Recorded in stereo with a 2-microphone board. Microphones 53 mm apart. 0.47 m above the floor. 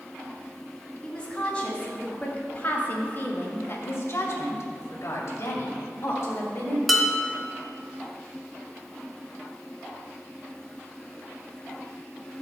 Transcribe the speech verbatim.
He was conscious of the quick passing feeling that his judgment with regard to Denny ought to have been improved.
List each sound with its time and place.
1.0 s a woman speaking: 15° left (ahead or behind), 3.5 m; by 6.8 s 50° left (ahead or behind), 2.5 m
6.9 s dishes clattering: centre (ahead or behind), 1.2 m